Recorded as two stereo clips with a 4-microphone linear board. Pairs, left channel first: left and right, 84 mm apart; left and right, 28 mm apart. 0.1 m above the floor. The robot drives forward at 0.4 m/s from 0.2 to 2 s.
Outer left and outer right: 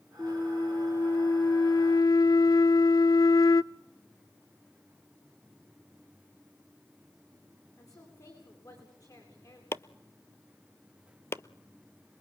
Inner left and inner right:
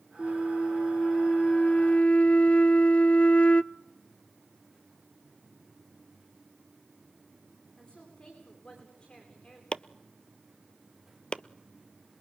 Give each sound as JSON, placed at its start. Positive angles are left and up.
{"t": 0.2, "sound": "a flute", "side_deg": 25, "distance_m": 0.9}
{"t": 7.8, "sound": "a woman speaking", "side_deg": 45, "distance_m": 9.0}
{"t": 9.7, "sound": "chopping", "side_deg": 30, "distance_m": 0.5}